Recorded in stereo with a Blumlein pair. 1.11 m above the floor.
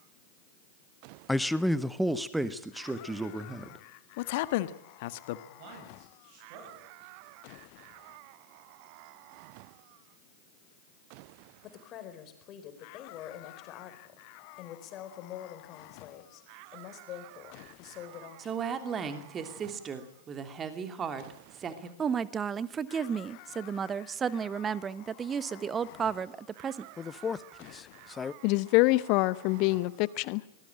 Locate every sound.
1.3 s a man speaking: 5° left, 0.7 m; by 3.9 s 10° right, 2.5 m
4.2 s a man speaking: 50° left, 1.6 m
5.5 s a man speaking: 45° right, 6.5 m
11.6 s a woman speaking: 35° left, 4.5 m
18.4 s a woman speaking: 25° right, 3 m
22.0 s a woman speaking: 20° right, 1.3 m
27.0 s a man speaking: 15° left, 0.9 m
28.4 s a woman speaking: 45° left, 1.1 m